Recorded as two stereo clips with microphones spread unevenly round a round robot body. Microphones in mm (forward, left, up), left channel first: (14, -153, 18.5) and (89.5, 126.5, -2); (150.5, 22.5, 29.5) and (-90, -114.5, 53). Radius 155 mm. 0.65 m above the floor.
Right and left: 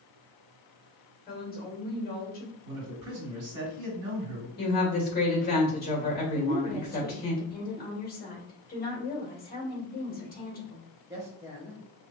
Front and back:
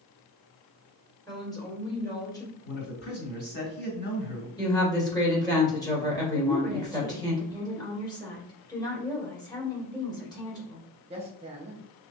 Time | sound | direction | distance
1.3 | a woman speaking | 45° right | 2.5 m
2.6 | a man speaking | 60° left | 2.5 m
4.6 | a woman speaking | 45° right | 2.5 m
6.3 | a woman speaking | 45° right | 2.5 m
11.1 | a man speaking | 145° left | 1.1 m